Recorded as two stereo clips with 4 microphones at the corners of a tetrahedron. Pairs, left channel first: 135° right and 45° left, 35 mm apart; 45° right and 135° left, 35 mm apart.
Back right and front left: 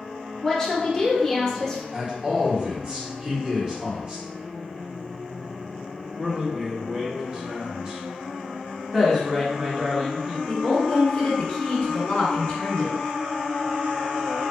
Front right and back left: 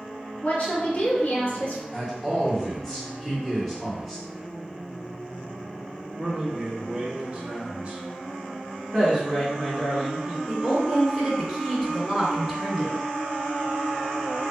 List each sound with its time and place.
0.4 s a woman speaking: 70° right, 1.0 m
1.9 s a man speaking: 30° left, 1.1 m
6.2 s a man speaking: 95° left, 0.9 m
8.9 s a woman speaking: 110° left, 1.0 m
10.5 s a woman speaking: 130° right, 1.3 m